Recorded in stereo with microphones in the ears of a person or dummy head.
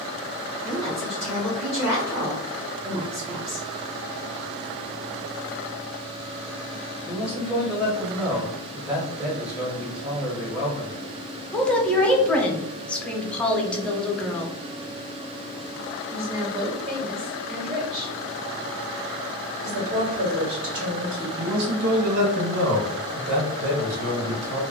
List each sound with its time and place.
0.6 s a woman speaking: 30° right (ahead or behind), 1.6 m
7.1 s a man speaking: centre (ahead or behind), 1.2 m
11.5 s a woman speaking: 5° left (ahead or behind), 0.6 m
16.1 s a woman speaking: 25° right (ahead or behind), 1.5 m
19.6 s a woman speaking: 40° right (ahead or behind), 1.3 m
21.4 s a man speaking: 85° right, 1.2 m